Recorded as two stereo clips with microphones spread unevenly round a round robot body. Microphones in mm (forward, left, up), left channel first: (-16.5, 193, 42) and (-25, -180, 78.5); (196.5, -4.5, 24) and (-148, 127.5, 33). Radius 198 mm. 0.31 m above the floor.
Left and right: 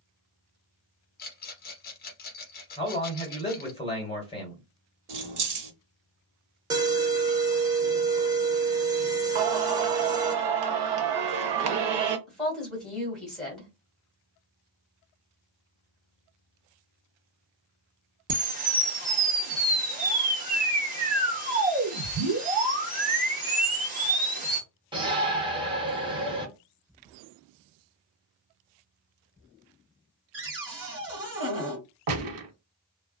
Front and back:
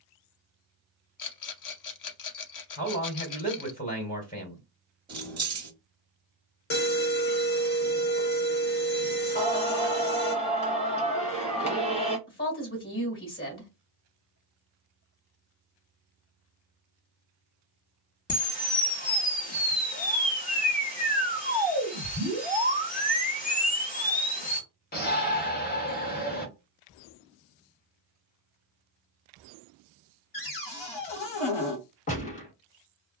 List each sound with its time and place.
1.2 s a rattle: 20° left, 0.6 m
2.8 s a man speaking: 30° left, 1.8 m
5.1 s keys jangling: 125° right, 1.1 m
6.7 s an alarm: 10° right, 0.6 m
9.3 s singing: 90° right, 0.7 m
12.3 s a woman speaking: 10° left, 1.6 m
18.3 s a camera shutter: 40° right, 1.2 m
24.9 s a shout: 20° right, 0.9 m
30.3 s a cupboard door: 35° right, 1.3 m
32.1 s a gunshot: 95° right, 0.9 m